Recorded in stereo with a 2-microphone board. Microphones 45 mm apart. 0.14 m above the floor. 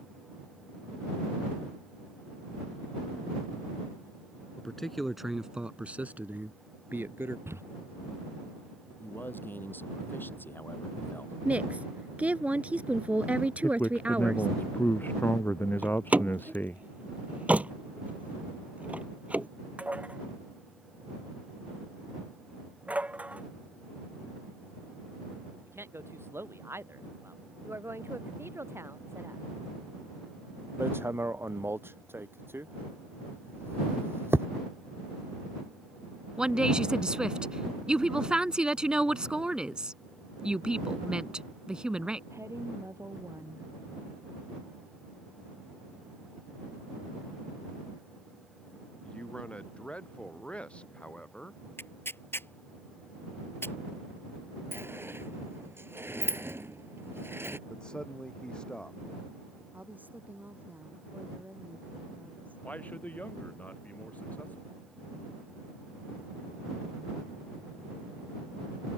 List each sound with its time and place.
4.6 s a man speaking: 15° left (ahead or behind); by 7.4 s 50° right (ahead or behind)
7.5 s crumpling: 70° right (ahead or behind)
9.0 s a man speaking: 50° left (ahead or behind)
11.4 s a woman speaking: 30° right (ahead or behind)
13.6 s a man speaking: 45° left (ahead or behind)
15.8 s a door slam: 30° right (ahead or behind)
19.8 s dishes clattering: 30° right (ahead or behind)
25.7 s a man speaking: 70° right (ahead or behind)
27.6 s a woman speaking: 70° right (ahead or behind)
30.8 s hammering: 60° right (ahead or behind)
36.4 s a woman speaking: 20° right (ahead or behind)
42.3 s a woman speaking: 85° right
49.0 s a man speaking: 25° left (ahead or behind)
51.8 s tearing paper: 60° left (ahead or behind)
54.7 s a sliding door: 60° right (ahead or behind)
57.7 s a man speaking: 20° left (ahead or behind)
59.7 s a woman speaking: 40° right (ahead or behind)
62.6 s a man speaking: 35° left (ahead or behind)